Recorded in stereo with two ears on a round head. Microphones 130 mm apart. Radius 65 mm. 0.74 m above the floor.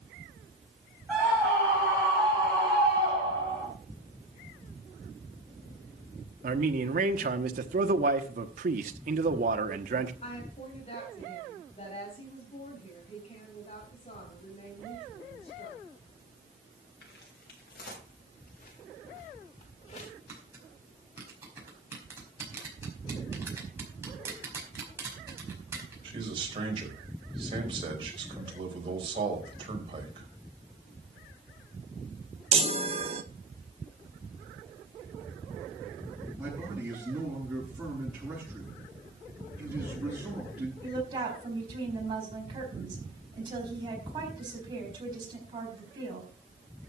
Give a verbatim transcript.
Armenian rain charm is to throw the wife of a priest into the water and drench. I have pointed out to him that as he was born here, he can, without dishonor, remain neutral and strong. She's a stranger. Sam said she's come to live with old Saul at the turnpike. My body is no longer firm and terrestrial. It is resolved in... He looked out from between the muslin curtains until he had quite disappeared to a distant part of the field.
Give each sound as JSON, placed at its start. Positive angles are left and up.
{"t": 1.1, "sound": "a scream", "side_deg": 0, "distance_m": 5.5}
{"t": 6.4, "sound": "a man speaking", "side_deg": -60, "distance_m": 1.1}
{"t": 10.2, "sound": "a woman speaking", "side_deg": 45, "distance_m": 4.5}
{"t": 17.0, "sound": "footsteps", "side_deg": 80, "distance_m": 5.5}
{"t": 20.3, "sound": "tapping", "side_deg": -20, "distance_m": 4.5}
{"t": 26.1, "sound": "a man speaking", "side_deg": -35, "distance_m": 4.5}
{"t": 32.5, "sound": "a chime", "side_deg": -40, "distance_m": 0.9}
{"t": 36.4, "sound": "a man speaking", "side_deg": -15, "distance_m": 7.5}
{"t": 40.8, "sound": "a woman speaking", "side_deg": -30, "distance_m": 4.5}